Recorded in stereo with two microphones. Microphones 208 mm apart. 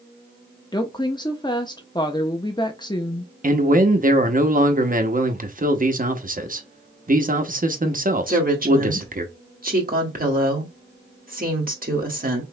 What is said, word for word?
Don't cling so fast. Father will be back soon. And when there are no longer men willing to fill these offices, these offices themselves will disappear. Cheek on pillow, seemed to assent.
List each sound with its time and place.
0.7 s a woman speaking: 20° left (ahead or behind), 0.5 m
3.4 s a man speaking: 40° right (ahead or behind), 0.8 m
8.3 s a woman speaking: 45° right (ahead or behind), 1.5 m